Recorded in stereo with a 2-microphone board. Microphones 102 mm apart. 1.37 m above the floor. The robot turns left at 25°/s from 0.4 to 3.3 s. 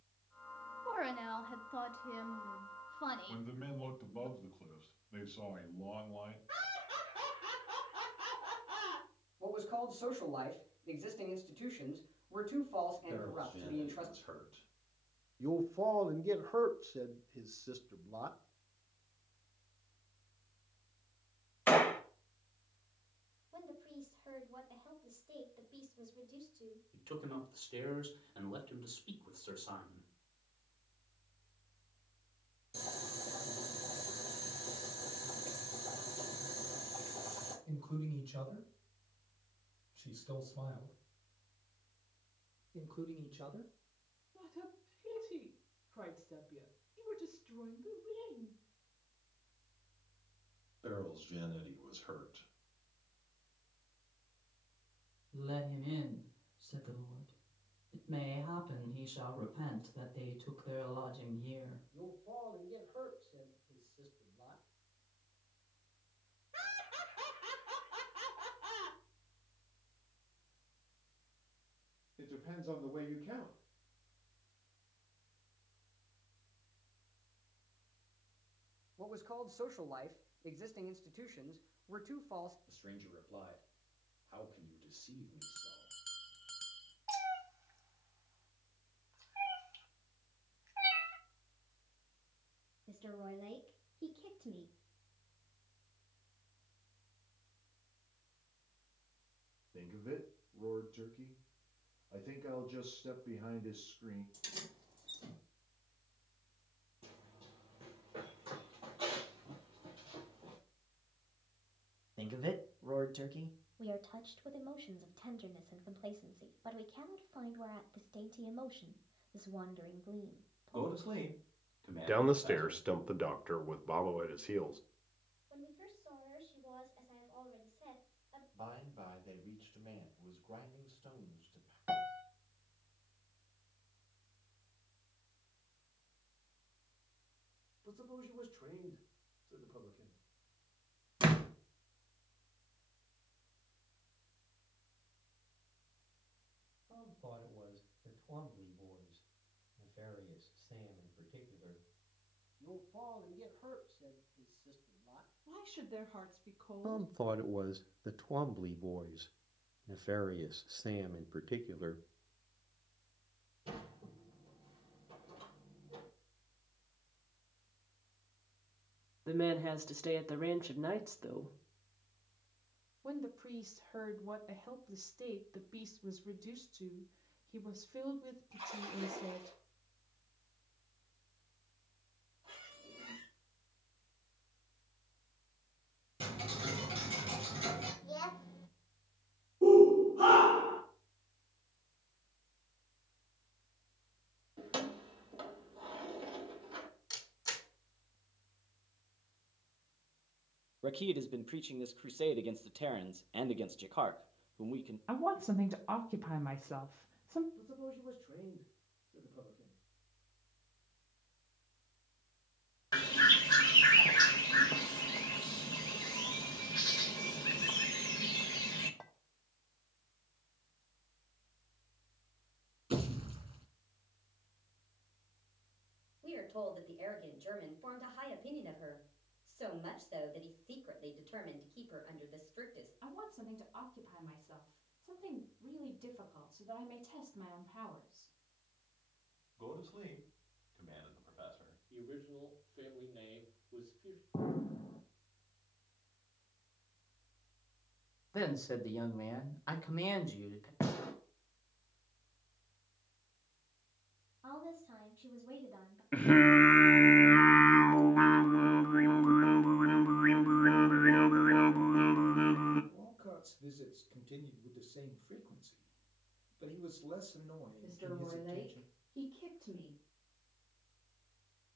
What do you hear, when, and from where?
0.8 s a woman speaking: 175° right, 0.9 m; by 4.3 s 125° left, 0.9 m
3.3 s a man speaking: 10° left (ahead or behind), 1.9 m
6.5 s laughter: 75° right (ahead or behind), 4 m
9.4 s a man speaking: 85° right, 3.5 m
13.1 s a man speaking: 80° right, 2.5 m
15.4 s a man speaking: 30° right (ahead or behind), 0.7 m
21.7 s a gunshot: 20° left (ahead or behind), 1.1 m
23.5 s a woman speaking: 50° right (ahead or behind), 3 m
26.9 s a man speaking: 65° right (ahead or behind), 3.5 m
32.7 s boiling: 85° right, 4.5 m
37.6 s a man speaking: 85° right, 5.5 m
42.7 s a man speaking: 65° right (ahead or behind), 1.1 m
44.4 s a woman speaking: 10° right (ahead or behind), 1.6 m
50.8 s a man speaking: 70° right (ahead or behind), 2.5 m
55.3 s a woman speaking: 70° right (ahead or behind), 5 m
61.9 s a man speaking: 75° right (ahead or behind), 5.5 m
66.5 s laughter: 75° right (ahead or behind), 1.6 m
72.2 s a woman speaking: 65° right (ahead or behind), 2 m
79.0 s a man speaking: 35° right (ahead or behind), 0.7 m
82.7 s a man speaking: 65° right (ahead or behind), 3 m
85.4 s a bell: 5° left (ahead or behind), 0.9 m
87.1 s a cat meowing: 30° right (ahead or behind), 0.8 m
92.9 s a woman speaking: 55° right (ahead or behind), 0.8 m
99.7 s a man speaking: 65° right (ahead or behind), 1.2 m
104.3 s keys jangling: 50° right (ahead or behind), 2.5 m
107.0 s running footsteps: 70° right (ahead or behind), 4 m; by 110.6 s 55° right (ahead or behind), 4.5 m
112.2 s a man speaking: 50° right (ahead or behind), 1.2 m
113.8 s a woman speaking: 45° right (ahead or behind), 1.1 m
120.7 s a man speaking: 55° right (ahead or behind), 2.5 m
122.1 s a man speaking: 10° right (ahead or behind), 0.8 m
125.5 s a woman speaking: 80° right, 5.5 m
128.5 s a man speaking: 85° right, 5 m
131.9 s a piano: 20° right (ahead or behind), 1.0 m
137.8 s a man speaking: 55° right (ahead or behind), 3 m
141.2 s a door slam: 50° right (ahead or behind), 1.3 m
146.9 s a man speaking: 85° right, 4.5 m
152.6 s a man speaking: 70° right (ahead or behind), 1.9 m
155.5 s a woman speaking: 65° right (ahead or behind), 0.9 m
156.8 s a man speaking: 45° right (ahead or behind), 0.5 m
163.7 s a sliding door: 75° right (ahead or behind), 5 m
169.3 s a woman speaking: 30° right (ahead or behind), 0.6 m
173.0 s a woman speaking: 35° right (ahead or behind), 1.2 m
178.5 s a splash: 80° right, 4 m
182.4 s a squeak: 60° right (ahead or behind), 4.5 m
186.2 s ticking: 65° right (ahead or behind), 3 m
188.0 s a child speaking: 40° left (ahead or behind), 0.6 m
189.6 s a shout: 80° right, 3 m
194.6 s keys jangling: 55° right (ahead or behind), 1.1 m
197.1 s a camera shutter: 40° left (ahead or behind), 2.0 m
200.8 s a man speaking: 70° right (ahead or behind), 0.5 m
205.1 s a woman speaking: 20° right (ahead or behind), 0.6 m
207.6 s a man speaking: 65° right (ahead or behind), 3 m
212.9 s a bird: 40° left (ahead or behind), 1.0 m
219.0 s a clink: centre (ahead or behind), 0.8 m
222.9 s a pop: 70° right (ahead or behind), 3.5 m
226.2 s a woman speaking: 85° right, 3 m
233.0 s a woman speaking: 75° right (ahead or behind), 3 m
239.6 s a man speaking: 85° right, 3.5 m
241.9 s a man speaking: 80° right, 2.5 m
244.3 s an explosion: 60° left (ahead or behind), 0.6 m
248.3 s a man speaking: 30° left (ahead or behind), 1.2 m
250.8 s a gunshot: 25° left (ahead or behind), 1.2 m
254.4 s a woman speaking: 45° right (ahead or behind), 2 m
256.1 s singing: 15° left (ahead or behind), 0.6 m
262.9 s a man speaking: 80° right, 3.5 m
267.8 s a woman speaking: 50° right (ahead or behind), 2.5 m